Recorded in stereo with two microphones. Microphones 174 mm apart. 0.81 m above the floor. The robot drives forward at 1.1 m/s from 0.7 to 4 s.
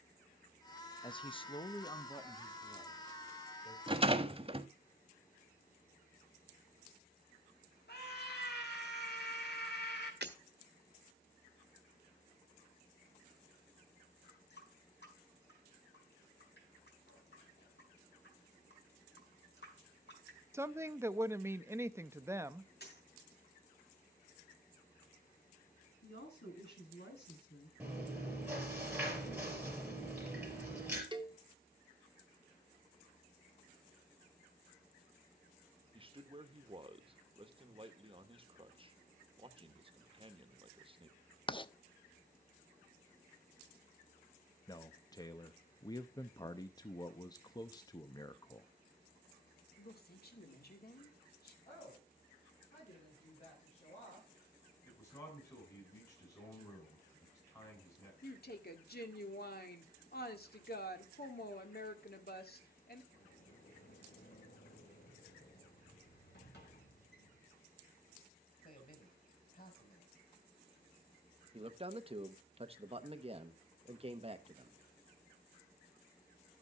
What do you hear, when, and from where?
1.0 s a man speaking: 25° left (ahead or behind), 0.7 m; by 3.8 s 5° left (ahead or behind), 3 m
3.9 s a rattle: 30° right (ahead or behind), 0.9 m
7.9 s a scream: 70° left (ahead or behind), 5.5 m
10.2 s breaking glass: 75° right (ahead or behind), 1.3 m
14.3 s a running tap: 80° left, 4.5 m
20.5 s a woman speaking: 15° right (ahead or behind), 0.6 m
22.8 s a dropped coin: 65° left (ahead or behind), 5.5 m
26.0 s a woman speaking: 65° left (ahead or behind), 8.5 m
27.8 s chewing: 10° right (ahead or behind), 4 m
31.1 s a cowbell: 25° right (ahead or behind), 1.0 m
35.9 s a man speaking: 30° right (ahead or behind), 1.2 m
41.5 s writing: 30° left (ahead or behind), 0.5 m
44.7 s a man speaking: 20° left (ahead or behind), 0.6 m
49.8 s a woman speaking: 60° left (ahead or behind), 2.5 m
51.6 s a woman speaking: 45° left (ahead or behind), 8 m
54.9 s a man speaking: 15° left (ahead or behind), 8.5 m
58.2 s a woman speaking: 60° left (ahead or behind), 2.0 m
63.1 s a sliding door: 70° left (ahead or behind), 4 m
68.6 s a man speaking: 55° left (ahead or behind), 4.5 m
71.5 s a man speaking: 35° right (ahead or behind), 1.0 m